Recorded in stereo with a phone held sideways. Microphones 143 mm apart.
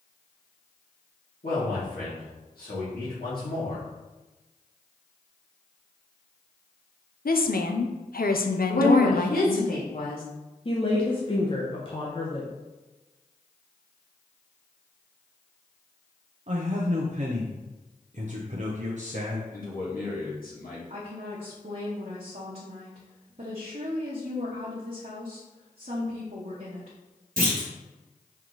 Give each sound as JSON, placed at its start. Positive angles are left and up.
{"t": 1.4, "sound": "a man speaking", "side_deg": 85, "distance_m": 2.0}
{"t": 7.2, "sound": "a woman speaking", "side_deg": 85, "distance_m": 0.6}
{"t": 8.7, "sound": "a woman speaking", "side_deg": 85, "distance_m": 1.6}
{"t": 10.7, "sound": "a woman speaking", "side_deg": 40, "distance_m": 0.8}
{"t": 16.5, "sound": "a man speaking", "side_deg": -55, "distance_m": 0.6}
{"t": 19.5, "sound": "a man speaking", "side_deg": 85, "distance_m": 1.9}
{"t": 20.9, "sound": "a woman speaking", "side_deg": -60, "distance_m": 1.1}
{"t": 27.4, "sound": "a clunk", "side_deg": -70, "distance_m": 1.8}